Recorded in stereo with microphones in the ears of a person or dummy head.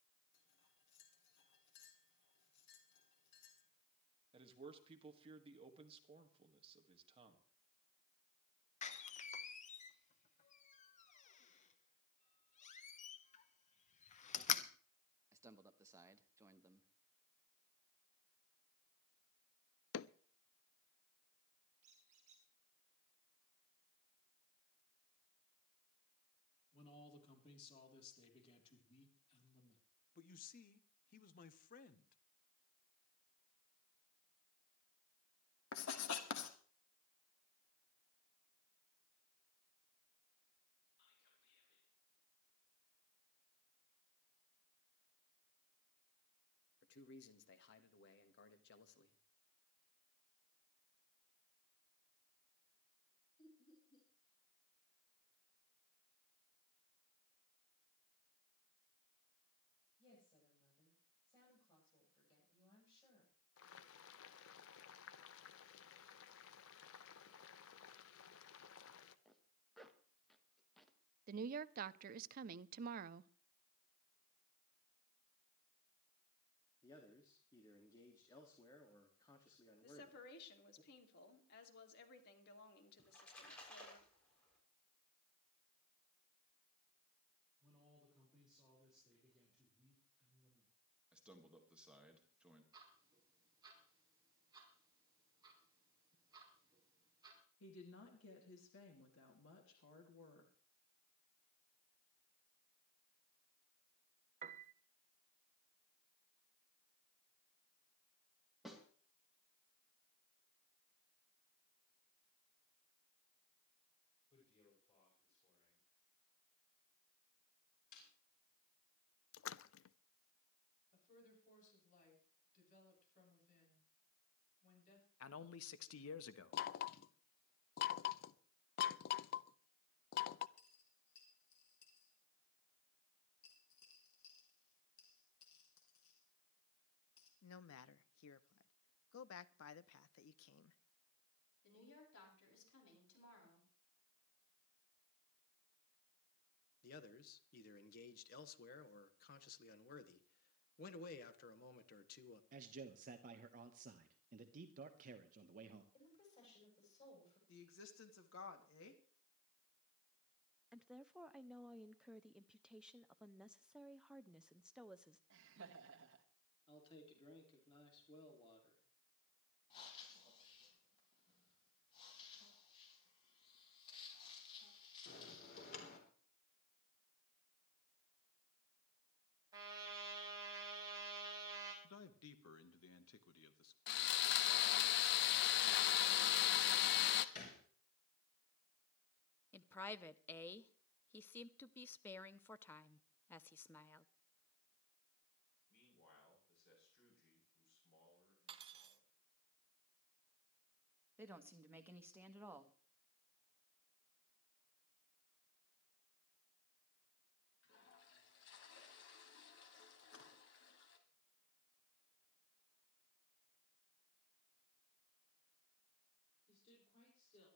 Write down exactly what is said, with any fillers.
At his worst, people feared the open scornfulness of his tongue. I stumbled up the side, joined them. When all the company saw this, they began to weep and lament. But you see, he was my friend. For two reasons, they hide it away and guard it jealously. Yes, said her mother. Santa Claus won't forget you, I'm sure. The New York doctor is coming tomorrow. The others, either engaged elsewhere or consciously unworthy. The separation was painful, as was everything belonging to the system of slave. When all the company saw this, they began to weep and lament. I stumbled up the side, joined. He did not get his fame without much hard work. Good deal of talk this morning. A further force of life developed from within. When death... And only sixty years ago. No matter, he replied. Go back by the path that you came. The New York doctor is coming tomorrow. The others, either engaged elsewhere or consciously unworthy, went away after a moment or two of... As Jo sat by her aunt's side in the deep, dark carriage on the way home. In the procession of the soul from... The existence of God, eh? And therefore I know I incur the imputation of unnecessary hardness and stoicism. I'll take a drink of nice well water. Dive deeper into the antiquity of this. In private, eh? He seemed to be sparing for time, as he smiled. Meanwhile, the sastrugi grew smaller and smaller. They don't seem to make any stand at all. He stood quite still,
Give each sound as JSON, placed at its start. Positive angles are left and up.
{"t": 0.3, "sound": "cutlery clinking", "side_deg": 65, "distance_m": 3.5}
{"t": 4.3, "sound": "a man speaking", "side_deg": -30, "distance_m": 1.9}
{"t": 8.8, "sound": "a door slam", "side_deg": 40, "distance_m": 0.8}
{"t": 15.3, "sound": "a man speaking", "side_deg": -15, "distance_m": 1.1}
{"t": 19.9, "sound": "hammering", "side_deg": 70, "distance_m": 0.5}
{"t": 21.8, "sound": "a squeak", "side_deg": -40, "distance_m": 9.0}
{"t": 26.7, "sound": "a man speaking", "side_deg": 30, "distance_m": 3.5}
{"t": 30.1, "sound": "a man speaking", "side_deg": 45, "distance_m": 1.0}
{"t": 35.7, "sound": "writing", "side_deg": 80, "distance_m": 2.0}
{"t": 41.0, "sound": "whispering", "side_deg": 60, "distance_m": 3.0}
{"t": 46.8, "sound": "a man speaking", "side_deg": 65, "distance_m": 1.6}
{"t": 53.4, "sound": "laughter", "side_deg": 25, "distance_m": 4.0}
{"t": 60.0, "sound": "a woman speaking", "side_deg": 15, "distance_m": 9.5}
{"t": 63.6, "sound": "boiling", "side_deg": 75, "distance_m": 0.9}
{"t": 69.2, "sound": "a zipper", "side_deg": 0, "distance_m": 1.3}
{"t": 71.3, "sound": "a woman speaking", "side_deg": -45, "distance_m": 0.5}
{"t": 76.8, "sound": "a man speaking", "side_deg": 20, "distance_m": 2.0}
{"t": 79.8, "sound": "a woman speaking", "side_deg": 60, "distance_m": 2.5}
{"t": 83.0, "sound": "a splash", "side_deg": 5, "distance_m": 7.0}
{"t": 87.6, "sound": "a man speaking", "side_deg": 0, "distance_m": 5.5}
{"t": 91.1, "sound": "a man speaking", "side_deg": -5, "distance_m": 1.9}
{"t": 92.7, "sound": "ticking", "side_deg": -20, "distance_m": 3.5}
{"t": 97.6, "sound": "a woman speaking", "side_deg": 80, "distance_m": 2.5}
{"t": 104.4, "sound": "a piano", "side_deg": -35, "distance_m": 0.6}
{"t": 108.7, "sound": "a snare drum", "side_deg": 0, "distance_m": 3.0}
{"t": 114.3, "sound": "a man speaking", "side_deg": 35, "distance_m": 5.5}
{"t": 117.9, "sound": "a snare drum", "side_deg": 60, "distance_m": 6.0}
{"t": 119.3, "sound": "a splash", "side_deg": 65, "distance_m": 0.6}
{"t": 120.9, "sound": "a woman speaking", "side_deg": 45, "distance_m": 8.0}
{"t": 125.2, "sound": "a man speaking", "side_deg": 80, "distance_m": 1.2}
{"t": 126.5, "sound": "knocking", "side_deg": 55, "distance_m": 0.5}
{"t": 130.6, "sound": "a dropped coin", "side_deg": 60, "distance_m": 4.0}
{"t": 137.4, "sound": "a man speaking", "side_deg": 85, "distance_m": 0.7}
{"t": 141.6, "sound": "a woman speaking", "side_deg": 80, "distance_m": 7.0}
{"t": 146.8, "sound": "a man speaking", "side_deg": 50, "distance_m": 1.4}
{"t": 152.5, "sound": "a man speaking", "side_deg": -45, "distance_m": 1.0}
{"t": 155.9, "sound": "a woman speaking", "side_deg": 40, "distance_m": 8.5}
{"t": 157.5, "sound": "a woman speaking", "side_deg": 75, "distance_m": 2.5}
{"t": 160.7, "sound": "a woman speaking", "side_deg": -5, "distance_m": 0.6}
{"t": 165.3, "sound": "laughter", "side_deg": -70, "distance_m": 1.6}
{"t": 166.7, "sound": "a man speaking", "side_deg": 25, "distance_m": 2.5}
{"t": 169.7, "sound": "breathing", "side_deg": 30, "distance_m": 4.5}
{"t": 175.1, "sound": "a bell", "side_deg": 50, "distance_m": 4.0}
{"t": 179.5, "sound": "a trumpet", "side_deg": -20, "distance_m": 5.0}
{"t": 181.8, "sound": "a man speaking", "side_deg": 85, "distance_m": 1.3}
{"t": 183.9, "sound": "sawing", "side_deg": 60, "distance_m": 1.0}
{"t": 187.3, "sound": "a thud", "side_deg": 50, "distance_m": 4.5}
{"t": 189.5, "sound": "a woman speaking", "side_deg": 15, "distance_m": 0.7}
{"t": 195.7, "sound": "a man speaking", "side_deg": 60, "distance_m": 8.0}
{"t": 198.5, "sound": "cutlery clinking", "side_deg": -30, "distance_m": 0.7}
{"t": 201.2, "sound": "a woman speaking", "side_deg": -10, "distance_m": 1.2}
{"t": 207.6, "sound": "a toilet flushing", "side_deg": 65, "distance_m": 2.0}
{"t": 210.0, "sound": "a splash", "side_deg": 70, "distance_m": 3.0}
{"t": 216.5, "sound": "a woman speaking", "side_deg": 35, "distance_m": 6.0}